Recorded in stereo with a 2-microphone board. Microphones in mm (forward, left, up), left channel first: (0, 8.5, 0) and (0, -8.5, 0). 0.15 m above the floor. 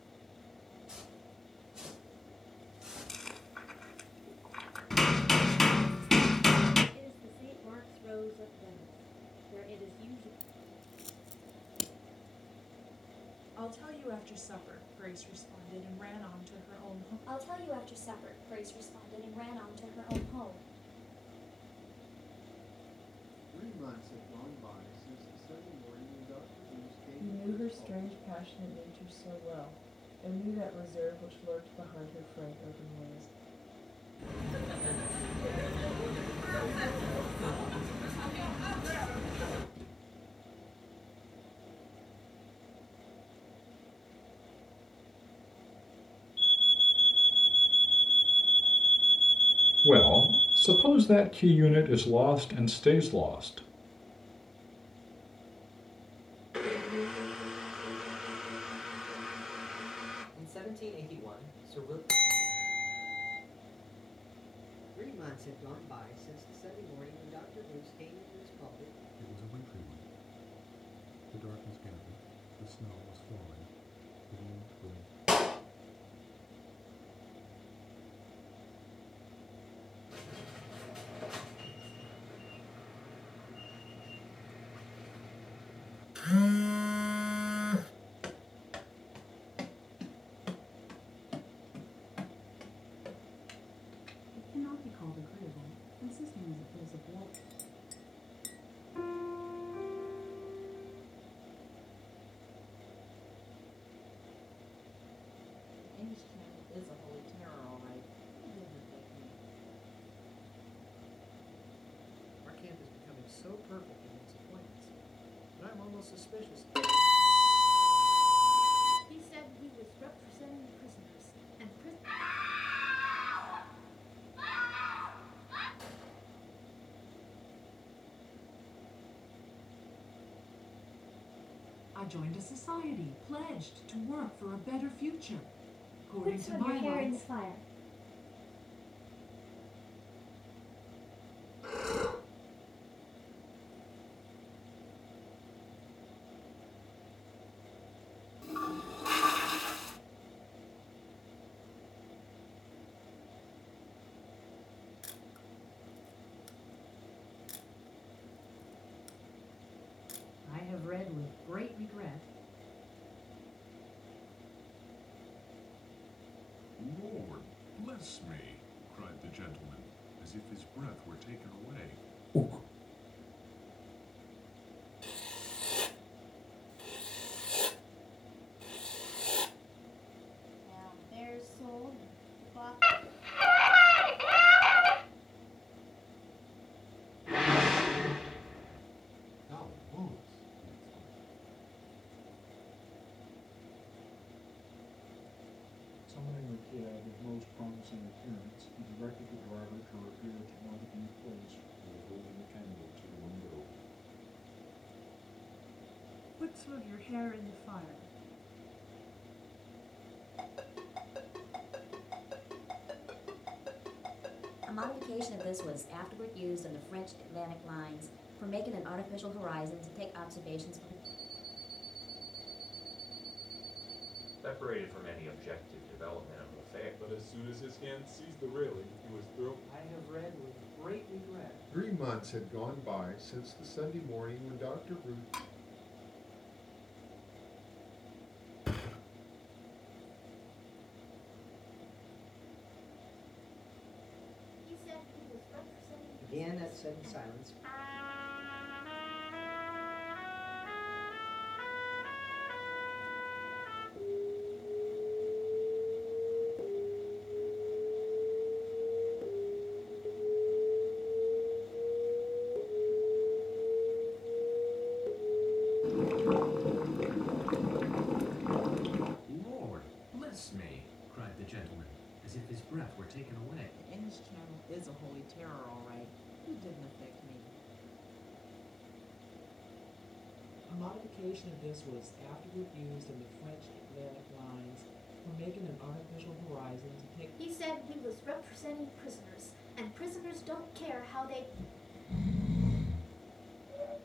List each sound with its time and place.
0.9 s footsteps: 50° right (ahead or behind), 3.5 m; by 4.1 s 20° right (ahead or behind), 1.3 m
3.1 s chewing: 15° left (ahead or behind), 1.0 m
4.9 s hammering: 10° left (ahead or behind), 0.9 m
6.9 s a woman speaking: 65° right (ahead or behind), 3 m
10.4 s scissors: 15° left (ahead or behind), 0.6 m
13.6 s a woman speaking: 40° right (ahead or behind), 2.0 m
17.3 s a woman speaking: 5° right (ahead or behind), 4 m
20.1 s a thud: 10° left (ahead or behind), 1.2 m
23.5 s a man speaking: 20° right (ahead or behind), 4.5 m
27.2 s a woman speaking: 20° right (ahead or behind), 4 m
34.2 s laughter: 25° right (ahead or behind), 2 m
39.8 s a thud: 50° right (ahead or behind), 1.9 m
46.4 s an alarm: 25° left (ahead or behind), 2.5 m
49.8 s a man speaking: 45° right (ahead or behind), 1.8 m
56.5 s a blender: 40° right (ahead or behind), 2.0 m
60.4 s a man speaking: 20° left (ahead or behind), 3.5 m
62.1 s a bell: 65° left (ahead or behind), 0.7 m
65.0 s a man speaking: 10° left (ahead or behind), 3 m
69.2 s a man speaking: 25° left (ahead or behind), 1.2 m
75.3 s a clap: 60° right (ahead or behind), 2 m
80.1 s a squeak: 25° right (ahead or behind), 1.8 m
86.2 s a phone buzzing: 40° right (ahead or behind), 0.7 m
88.2 s running footsteps: 70° right (ahead or behind), 1.5 m; by 94.2 s 10° left (ahead or behind), 3 m
94.4 s a woman speaking: 5° right (ahead or behind), 1.2 m
97.3 s a clink: 20° left (ahead or behind), 0.6 m
99.0 s a piano: 10° left (ahead or behind), 1.6 m
105.8 s a woman speaking: 20° right (ahead or behind), 4 m
112.4 s a man speaking: 20° left (ahead or behind), 1.4 m
116.8 s a violin: 35° right (ahead or behind), 0.5 m
119.1 s a woman speaking: 25° right (ahead or behind), 2 m
122.0 s a scream: 55° right (ahead or behind), 3.5 m
125.8 s a gunshot: 15° right (ahead or behind), 4.5 m
131.9 s a woman speaking: 20° right (ahead or behind), 1.5 m
136.2 s a woman speaking: 65° right (ahead or behind), 3 m
141.6 s breathing: 30° right (ahead or behind), 3 m
148.4 s a toilet flushing: 5° right (ahead or behind), 0.7 m
155.0 s a camera shutter: 25° right (ahead or behind), 0.9 m
160.4 s a man speaking: centre (ahead or behind), 1.2 m
166.8 s a man speaking: 20° right (ahead or behind), 1.1 m
172.3 s breathing: 15° left (ahead or behind), 0.9 m
175.0 s writing: 65° left (ahead or behind), 0.7 m
180.7 s a woman speaking: 20° right (ahead or behind), 5 m
182.8 s a scream: 20° left (ahead or behind), 1.3 m
187.3 s a whoosh: 50° right (ahead or behind), 3 m
189.5 s a man speaking: 5° left (ahead or behind), 4 m
196.1 s a man speaking: 20° right (ahead or behind), 4 m
201.8 s a man speaking: 35° right (ahead or behind), 3.5 m
206.4 s a woman speaking: 35° left (ahead or behind), 1.4 m
210.4 s a ringtone: 45° right (ahead or behind), 3 m
214.7 s a woman speaking: 30° right (ahead or behind), 1.7 m
221.0 s an alarm clock: 5° left (ahead or behind), 1.8 m
224.4 s a man speaking: 25° right (ahead or behind), 4.5 m
227.0 s a man speaking: 35° right (ahead or behind), 4 m
229.6 s a man speaking: 5° right (ahead or behind), 4 m
231.7 s a man speaking: 20° left (ahead or behind), 2 m
235.3 s dishes clattering: 10° right (ahead or behind), 0.8 m
238.7 s a thud: 5° left (ahead or behind), 0.9 m
244.7 s a woman speaking: 15° left (ahead or behind), 2.5 m
246.2 s a man speaking: 45° right (ahead or behind), 2.5 m
247.6 s a trumpet: centre (ahead or behind), 1.6 m
254.0 s an alarm: 10° right (ahead or behind), 1.8 m
260.1 s an alarm: 40° right (ahead or behind), 1.5 m
265.8 s boiling: 20° right (ahead or behind), 1.0 m
269.3 s a man speaking: 5° left (ahead or behind), 1.7 m
273.8 s a woman speaking: 5° right (ahead or behind), 1.0 m
280.7 s a woman speaking: 60° right (ahead or behind), 3 m
287.4 s a woman speaking: 10° left (ahead or behind), 3 m
291.5 s snoring: 55° right (ahead or behind), 2.5 m